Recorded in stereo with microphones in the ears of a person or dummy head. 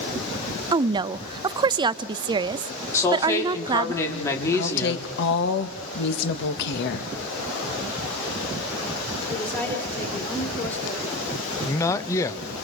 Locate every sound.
0.7 s a woman speaking: 20° right (ahead or behind), 0.6 m
2.9 s a woman speaking: 15° left (ahead or behind), 4 m
4.5 s a woman speaking: 65° left (ahead or behind), 1.9 m
9.3 s a woman speaking: 10° left (ahead or behind), 5 m
11.6 s a man speaking: 20° left (ahead or behind), 0.9 m